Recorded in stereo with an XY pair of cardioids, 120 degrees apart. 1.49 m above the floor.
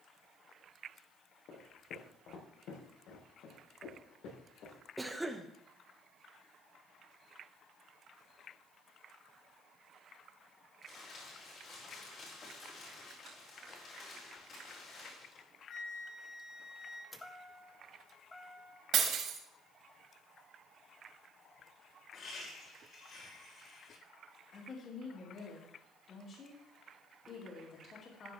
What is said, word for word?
I think you need me, really, don't you? Eagerly, the touch of hot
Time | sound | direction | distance
1.5 | footsteps | 70° left | 5.5 m
5.0 | a cough | 5° right | 1.9 m
10.8 | crumpling | 45° left | 6 m
15.7 | a flute | 60° left | 6 m
17.1 | a chime | 15° left | 1.6 m
18.9 | breaking glass | 65° right | 5 m
22.1 | laughter | 50° left | 7 m
24.5 | a woman speaking | 45° left | 5 m